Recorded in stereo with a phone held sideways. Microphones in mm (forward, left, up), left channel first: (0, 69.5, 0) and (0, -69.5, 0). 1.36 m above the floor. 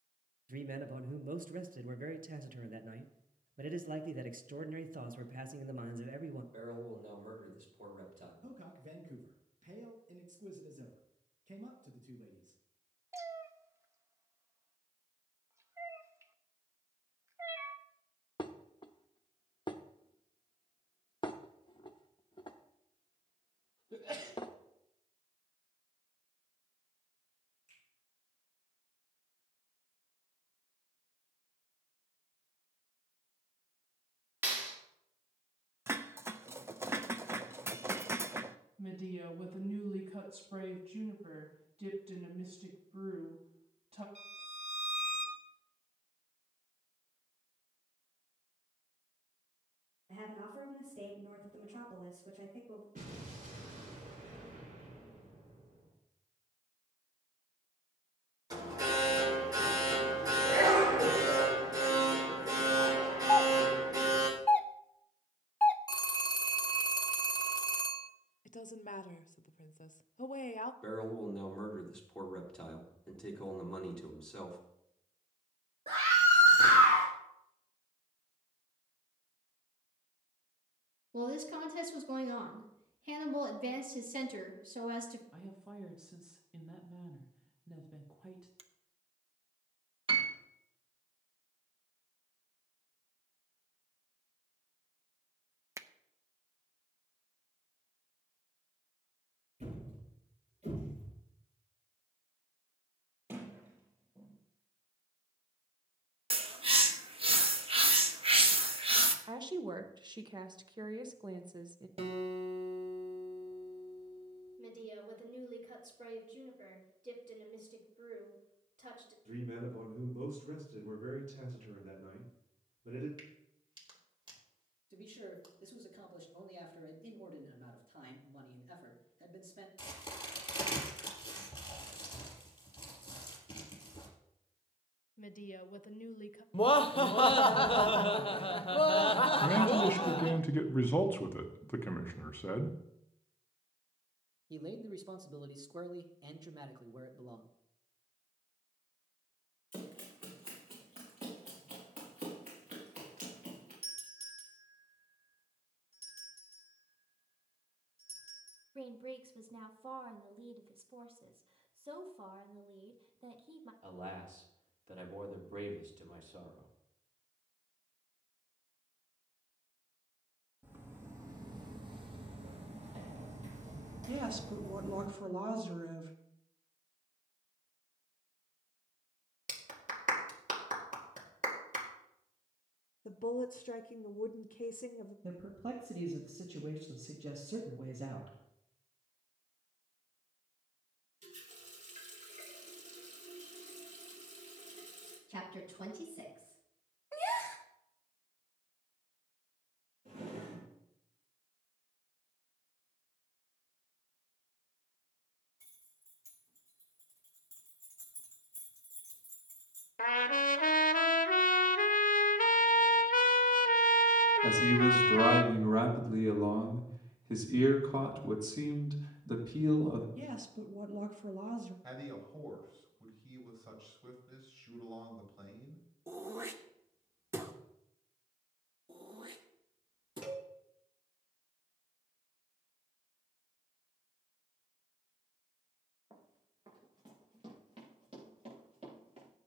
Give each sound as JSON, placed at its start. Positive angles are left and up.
{"t": 0.5, "sound": "a man speaking", "side_deg": -80, "distance_m": 0.8}
{"t": 6.5, "sound": "a man speaking", "side_deg": -85, "distance_m": 4.5}
{"t": 8.4, "sound": "a man speaking", "side_deg": -65, "distance_m": 1.9}
{"t": 13.1, "sound": "a cat meowing", "side_deg": -20, "distance_m": 0.6}
{"t": 18.4, "sound": "dishes clattering", "side_deg": 35, "distance_m": 0.8}
{"t": 23.9, "sound": "a sneeze", "side_deg": -30, "distance_m": 2.5}
{"t": 27.7, "sound": "a finger snap", "side_deg": -70, "distance_m": 7.5}
{"t": 34.4, "sound": "a clap", "side_deg": -15, "distance_m": 4.0}
{"t": 35.9, "sound": "dishes clattering", "side_deg": -20, "distance_m": 0.5}
{"t": 38.8, "sound": "a woman speaking", "side_deg": -50, "distance_m": 8.0}
{"t": 44.1, "sound": "a violin", "side_deg": -55, "distance_m": 1.8}
{"t": 50.1, "sound": "a woman speaking", "side_deg": -65, "distance_m": 5.5}
{"t": 53.0, "sound": "an explosion", "side_deg": -80, "distance_m": 5.0}
{"t": 58.5, "sound": "an alarm", "side_deg": -30, "distance_m": 4.5}
{"t": 63.3, "sound": "a doorbell", "side_deg": 10, "distance_m": 0.8}
{"t": 65.9, "sound": "a phone ringing", "side_deg": 30, "distance_m": 1.2}
{"t": 68.5, "sound": "a woman speaking", "side_deg": 65, "distance_m": 0.5}
{"t": 70.8, "sound": "a man speaking", "side_deg": 5, "distance_m": 3.0}
{"t": 75.9, "sound": "a scream", "side_deg": -45, "distance_m": 2.5}
{"t": 81.1, "sound": "a woman speaking", "side_deg": -75, "distance_m": 2.5}
{"t": 85.3, "sound": "a woman speaking", "side_deg": -5, "distance_m": 1.5}
{"t": 88.6, "sound": "a finger snap", "side_deg": -45, "distance_m": 0.8}
{"t": 90.1, "sound": "a piano", "side_deg": -35, "distance_m": 1.9}
{"t": 95.8, "sound": "a finger snap", "side_deg": -20, "distance_m": 0.5}
{"t": 99.6, "sound": "a thud", "side_deg": -60, "distance_m": 7.0}
{"t": 103.3, "sound": "a sliding door", "side_deg": -20, "distance_m": 6.5}
{"t": 106.3, "sound": "a bird", "side_deg": -40, "distance_m": 0.9}
{"t": 109.2, "sound": "a woman speaking", "side_deg": -30, "distance_m": 1.0}
{"t": 112.0, "sound": "a guitar", "side_deg": -50, "distance_m": 1.6}
{"t": 114.6, "sound": "a woman speaking", "side_deg": -70, "distance_m": 4.0}
{"t": 119.2, "sound": "a man speaking", "side_deg": -60, "distance_m": 4.0}
{"t": 123.2, "sound": "a crack", "side_deg": -35, "distance_m": 2.5}
{"t": 124.9, "sound": "a man speaking", "side_deg": -85, "distance_m": 3.0}
{"t": 129.8, "sound": "a crack", "side_deg": 35, "distance_m": 3.5}
{"t": 135.2, "sound": "a woman speaking", "side_deg": 70, "distance_m": 0.7}
{"t": 136.5, "sound": "laughter", "side_deg": 40, "distance_m": 0.7}
{"t": 139.4, "sound": "a man speaking", "side_deg": 15, "distance_m": 1.0}
{"t": 144.5, "sound": "a man speaking", "side_deg": -30, "distance_m": 1.1}
{"t": 149.7, "sound": "running footsteps", "side_deg": -35, "distance_m": 4.0}
{"t": 153.8, "sound": "a doorbell", "side_deg": -50, "distance_m": 5.5}
{"t": 158.8, "sound": "a woman speaking", "side_deg": -40, "distance_m": 1.3}
{"t": 163.8, "sound": "a man speaking", "side_deg": -65, "distance_m": 3.0}
{"t": 170.6, "sound": "footsteps", "side_deg": -15, "distance_m": 2.5}
{"t": 174.1, "sound": "a woman speaking", "side_deg": -40, "distance_m": 1.9}
{"t": 179.5, "sound": "a clap", "side_deg": -70, "distance_m": 2.0}
{"t": 183.1, "sound": "a woman speaking", "side_deg": 75, "distance_m": 0.6}
{"t": 185.2, "sound": "a man speaking", "side_deg": -50, "distance_m": 1.7}
{"t": 191.2, "sound": "a running tap", "side_deg": -60, "distance_m": 2.5}
{"t": 195.3, "sound": "a woman speaking", "side_deg": -35, "distance_m": 7.0}
{"t": 197.1, "sound": "a gasp", "side_deg": 15, "distance_m": 1.4}
{"t": 200.1, "sound": "a drawer", "side_deg": -80, "distance_m": 5.0}
{"t": 205.6, "sound": "keys jangling", "side_deg": -25, "distance_m": 4.5}
{"t": 210.0, "sound": "a trumpet", "side_deg": 80, "distance_m": 0.6}
{"t": 214.4, "sound": "a man speaking", "side_deg": -30, "distance_m": 2.5}
{"t": 220.2, "sound": "a woman speaking", "side_deg": -65, "distance_m": 1.6}
{"t": 221.8, "sound": "a man speaking", "side_deg": -30, "distance_m": 5.5}
{"t": 226.1, "sound": "throat clearing", "side_deg": -20, "distance_m": 1.0}
{"t": 228.9, "sound": "throat clearing", "side_deg": -35, "distance_m": 1.1}
{"t": 230.2, "sound": "a cowbell", "side_deg": -10, "distance_m": 2.5}
{"t": 236.1, "sound": "running footsteps", "side_deg": -30, "distance_m": 3.5}